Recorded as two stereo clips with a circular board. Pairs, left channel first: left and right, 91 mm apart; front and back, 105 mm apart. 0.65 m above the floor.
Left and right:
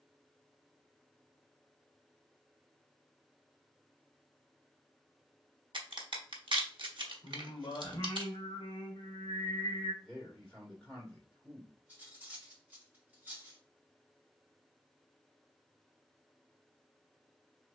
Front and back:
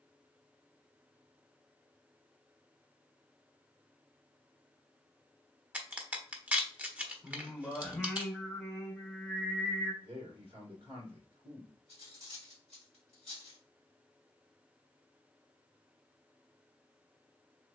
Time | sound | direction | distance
5.7 | a crack | 105° right | 0.9 m
7.2 | singing | 90° left | 1.3 m
10.0 | a man speaking | 170° left | 2.0 m
11.9 | cutlery clinking | 160° right | 2 m